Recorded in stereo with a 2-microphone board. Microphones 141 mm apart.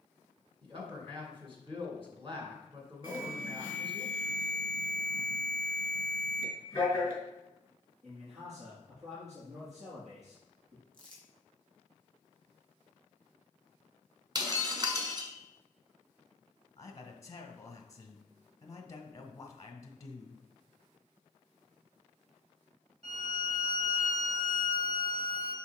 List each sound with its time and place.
0.6 s a man speaking: 40° right (ahead or behind), 2.5 m
3.0 s an alarm: 30° left (ahead or behind), 3 m
8.0 s a man speaking: 55° right (ahead or behind), 3 m
10.9 s crumpling: 40° right (ahead or behind), 2.5 m
14.3 s breaking glass: 35° right (ahead or behind), 1.2 m
16.8 s a man speaking: 25° left (ahead or behind), 1.2 m
23.0 s a violin: 35° left (ahead or behind), 1.7 m